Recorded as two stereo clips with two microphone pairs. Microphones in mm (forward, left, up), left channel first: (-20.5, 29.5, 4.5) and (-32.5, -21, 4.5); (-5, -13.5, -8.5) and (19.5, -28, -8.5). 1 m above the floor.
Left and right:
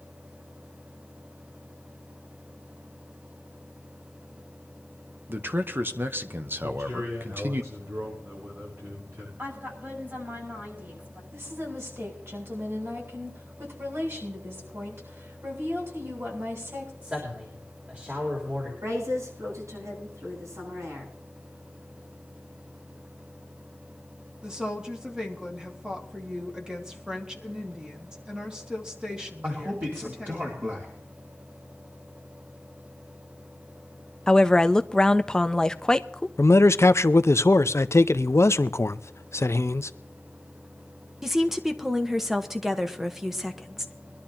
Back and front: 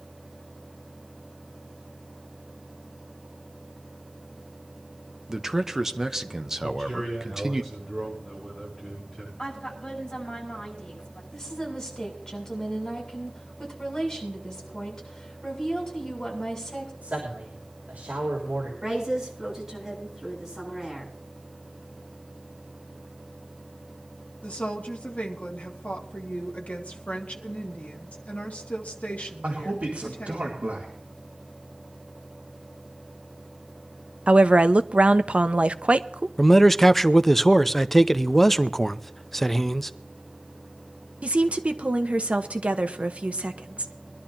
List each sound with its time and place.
5.3 s a man speaking: 95° right, 0.9 m
6.6 s a man speaking: 115° right, 9.5 m
9.4 s a woman speaking: 150° right, 7.5 m
11.3 s a woman speaking: 135° right, 7.5 m
17.0 s a man speaking: 45° right, 3.5 m
18.8 s a woman speaking: 105° right, 8.5 m
24.4 s a woman speaking: 175° right, 1.9 m
29.4 s a man speaking: 55° right, 3 m
34.3 s a woman speaking: 5° left, 0.6 m
36.4 s a man speaking: 70° left, 0.5 m
41.2 s a woman speaking: 20° right, 1.1 m